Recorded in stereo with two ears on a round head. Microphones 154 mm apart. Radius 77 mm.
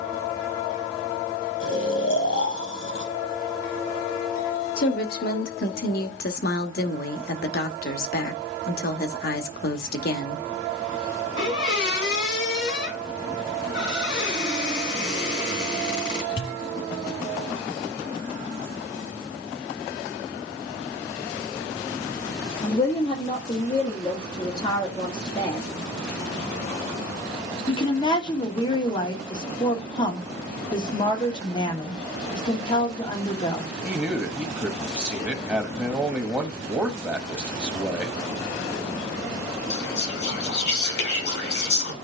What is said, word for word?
Sir Richmond continued to smile dimly at the doctor's back until his eyes closed again. William had not been really loath to retire at once to bed. You can imagine the weary life this poor pump, this martyr to mammon, was compelled to undergo. He knew that he couldn't have seen it had it been only one-fourth that distance away.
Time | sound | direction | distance
1.6 | snoring | 80° left | 5.5 m
4.8 | a woman speaking | 60° left (ahead or behind) | 1.1 m
11.4 | a squeak | 80° left | 4 m
16.4 | a pop | 80° left | 4 m
22.6 | a woman speaking | 30° left (ahead or behind) | 1.5 m
27.7 | a woman speaking | 30° left (ahead or behind) | 1.6 m
33.8 | a man speaking | 10° right (ahead or behind) | 1.1 m
39.7 | whispering | 75° left (ahead or behind) | 2.5 m